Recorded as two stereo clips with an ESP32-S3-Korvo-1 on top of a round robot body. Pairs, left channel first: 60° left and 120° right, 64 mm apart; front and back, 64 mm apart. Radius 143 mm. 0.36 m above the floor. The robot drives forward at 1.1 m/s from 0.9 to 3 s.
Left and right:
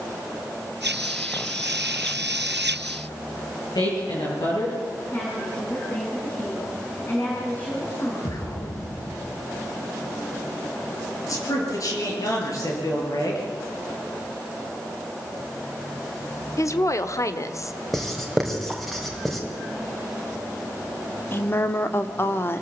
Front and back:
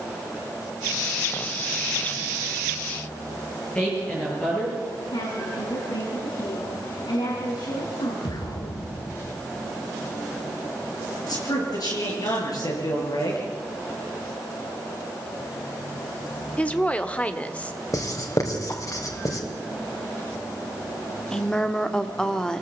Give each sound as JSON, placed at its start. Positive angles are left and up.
{"t": 3.8, "sound": "a woman speaking", "azimuth_deg": 75, "distance_m": 9.5}
{"t": 5.1, "sound": "a woman speaking", "azimuth_deg": -5, "distance_m": 6.0}
{"t": 8.2, "sound": "an explosion", "azimuth_deg": 20, "distance_m": 3.5}
{"t": 11.2, "sound": "a man speaking", "azimuth_deg": 25, "distance_m": 8.5}
{"t": 16.6, "sound": "a woman speaking", "azimuth_deg": 65, "distance_m": 1.7}
{"t": 17.9, "sound": "writing", "azimuth_deg": -30, "distance_m": 3.5}
{"t": 21.3, "sound": "a woman speaking", "azimuth_deg": 70, "distance_m": 1.7}